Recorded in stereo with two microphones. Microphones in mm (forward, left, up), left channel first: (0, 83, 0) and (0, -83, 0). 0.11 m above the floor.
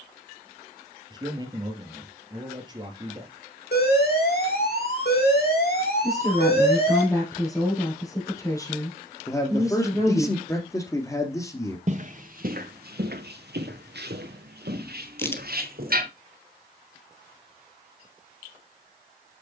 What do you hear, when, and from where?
1.1 s a man speaking: 25° right (ahead or behind), 2.5 m
3.7 s an alarm: 75° left (ahead or behind), 3.5 m
6.0 s a woman speaking: 20° left (ahead or behind), 4 m
9.3 s a man speaking: 20° left (ahead or behind), 2 m
11.9 s footsteps: 45° right (ahead or behind), 1.3 m; by 16.1 s 65° right (ahead or behind), 2.5 m
15.2 s a crack: 15° left (ahead or behind), 1.2 m